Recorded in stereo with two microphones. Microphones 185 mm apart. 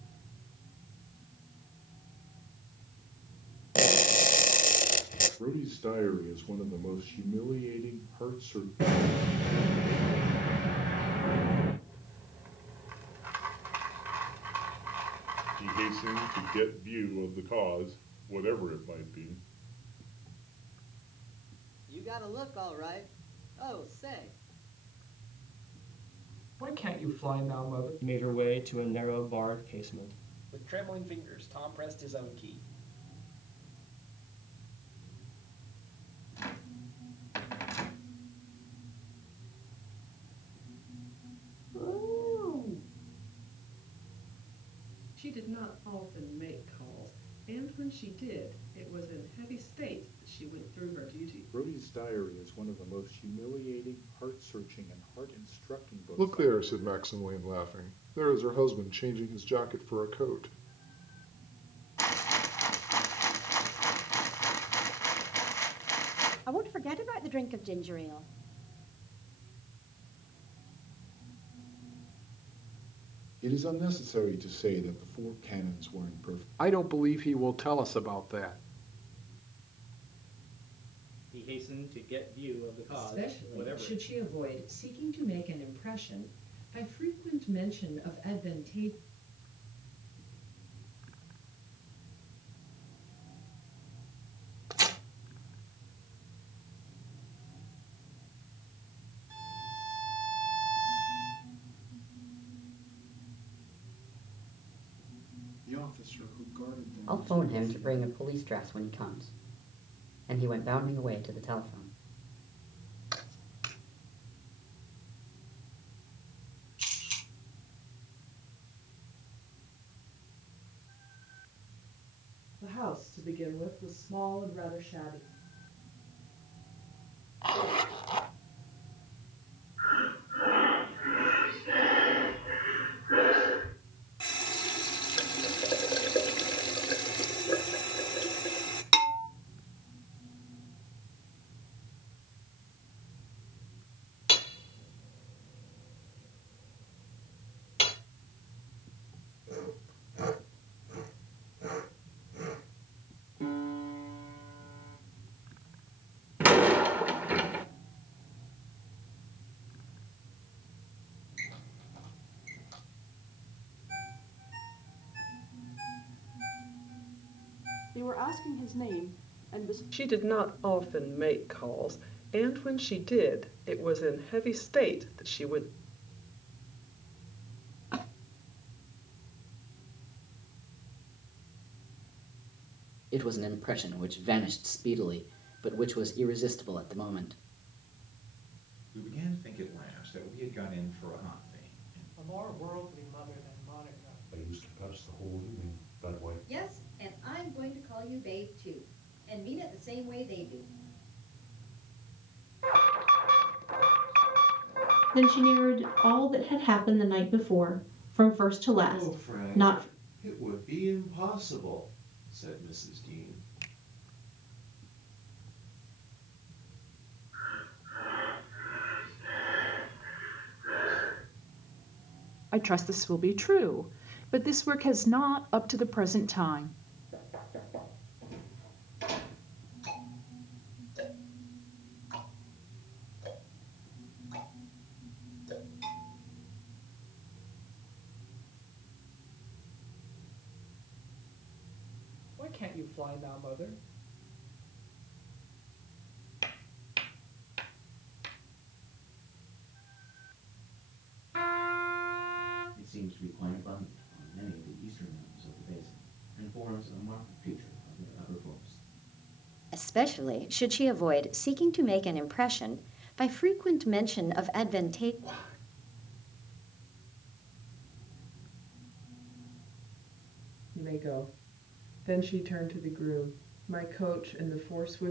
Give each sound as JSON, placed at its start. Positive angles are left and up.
{"t": 3.8, "sound": "crushing", "side_deg": 45, "distance_m": 0.8}
{"t": 5.4, "sound": "a man speaking", "side_deg": -25, "distance_m": 1.6}
{"t": 8.8, "sound": "an explosion", "side_deg": -75, "distance_m": 4.5}
{"t": 11.8, "sound": "a rattle", "side_deg": -10, "distance_m": 1.8}
{"t": 15.6, "sound": "a man speaking", "side_deg": -55, "distance_m": 1.6}
{"t": 21.9, "sound": "a man speaking", "side_deg": -15, "distance_m": 1.6}
{"t": 26.6, "sound": "a man speaking", "side_deg": -10, "distance_m": 4.0}
{"t": 28.0, "sound": "a man speaking", "side_deg": 40, "distance_m": 1.8}
{"t": 30.5, "sound": "a man speaking", "side_deg": -35, "distance_m": 2.5}
{"t": 36.4, "sound": "a cupboard door", "side_deg": 15, "distance_m": 1.4}
{"t": 41.7, "sound": "a cat meowing", "side_deg": 30, "distance_m": 1.5}
{"t": 45.2, "sound": "a woman speaking", "side_deg": -60, "distance_m": 5.0}
{"t": 51.5, "sound": "a man speaking", "side_deg": 15, "distance_m": 1.4}
{"t": 56.2, "sound": "a man speaking", "side_deg": -30, "distance_m": 0.9}
{"t": 62.0, "sound": "a rattle", "side_deg": 15, "distance_m": 0.9}
{"t": 66.5, "sound": "a woman speaking", "side_deg": -5, "distance_m": 0.8}
{"t": 73.4, "sound": "a man speaking", "side_deg": -30, "distance_m": 1.5}
{"t": 76.6, "sound": "a man speaking", "side_deg": 5, "distance_m": 0.9}
{"t": 81.3, "sound": "a man speaking", "side_deg": -75, "distance_m": 5.0}
{"t": 82.9, "sound": "a woman speaking", "side_deg": -60, "distance_m": 10.0}
{"t": 94.7, "sound": "tearing paper", "side_deg": -20, "distance_m": 0.8}
{"t": 99.3, "sound": "a violin", "side_deg": -15, "distance_m": 3.5}
{"t": 105.7, "sound": "a man speaking", "side_deg": -50, "distance_m": 4.5}
{"t": 107.1, "sound": "a man speaking", "side_deg": -30, "distance_m": 2.0}
{"t": 113.1, "sound": "a clap", "side_deg": -25, "distance_m": 4.0}
{"t": 116.8, "sound": "a camera shutter", "side_deg": -45, "distance_m": 6.0}
{"t": 122.6, "sound": "a woman speaking", "side_deg": -55, "distance_m": 3.5}
{"t": 127.4, "sound": "a zipper", "side_deg": 25, "distance_m": 0.9}
{"t": 129.8, "sound": "breathing", "side_deg": -50, "distance_m": 4.5}
{"t": 134.2, "sound": "a running tap", "side_deg": 25, "distance_m": 0.8}
{"t": 138.9, "sound": "a bell", "side_deg": -70, "distance_m": 1.0}
{"t": 144.3, "sound": "hammering", "side_deg": 30, "distance_m": 0.8}
{"t": 149.5, "sound": "sawing", "side_deg": -75, "distance_m": 2.5}
{"t": 153.4, "sound": "a piano", "side_deg": -60, "distance_m": 9.5}
{"t": 156.4, "sound": "a door slam", "side_deg": -10, "distance_m": 0.9}
{"t": 161.4, "sound": "a squeak", "side_deg": -75, "distance_m": 7.5}
{"t": 163.9, "sound": "a ringtone", "side_deg": -85, "distance_m": 4.0}
{"t": 167.9, "sound": "a woman speaking", "side_deg": 25, "distance_m": 1.4}
{"t": 169.9, "sound": "a woman speaking", "side_deg": 0, "distance_m": 1.5}
{"t": 177.9, "sound": "a splash", "side_deg": -10, "distance_m": 1.7}
{"t": 183.1, "sound": "a man speaking", "side_deg": -25, "distance_m": 1.4}
{"t": 188.9, "sound": "a man speaking", "side_deg": -80, "distance_m": 6.5}
{"t": 192.2, "sound": "a man speaking", "side_deg": -50, "distance_m": 4.5}
{"t": 194.3, "sound": "a man speaking", "side_deg": -55, "distance_m": 5.0}
{"t": 196.5, "sound": "a woman speaking", "side_deg": -65, "distance_m": 8.5}
{"t": 202.6, "sound": "an alarm", "side_deg": -55, "distance_m": 1.8}
{"t": 205.1, "sound": "a woman speaking", "side_deg": -30, "distance_m": 5.0}
{"t": 208.9, "sound": "a man speaking", "side_deg": -70, "distance_m": 8.5}
{"t": 213.6, "sound": "a finger snap", "side_deg": 20, "distance_m": 0.5}
{"t": 217.3, "sound": "breathing", "side_deg": -30, "distance_m": 4.5}
{"t": 222.5, "sound": "a woman speaking", "side_deg": -15, "distance_m": 0.7}
{"t": 227.1, "sound": "knocking", "side_deg": -80, "distance_m": 6.5}
{"t": 229.8, "sound": "ticking", "side_deg": -80, "distance_m": 6.5}
{"t": 235.8, "sound": "a bell", "side_deg": -60, "distance_m": 7.0}
{"t": 242.4, "sound": "a man speaking", "side_deg": -40, "distance_m": 1.8}
{"t": 246.4, "sound": "footsteps", "side_deg": 20, "distance_m": 0.5}
{"t": 251.3, "sound": "a trumpet", "side_deg": -75, "distance_m": 6.0}
{"t": 252.8, "sound": "a man speaking", "side_deg": -45, "distance_m": 7.5}
{"t": 259.7, "sound": "a woman speaking", "side_deg": 0, "distance_m": 0.7}
{"t": 265.2, "sound": "whispering", "side_deg": -15, "distance_m": 1.8}
{"t": 270.8, "sound": "a woman speaking", "side_deg": -70, "distance_m": 3.0}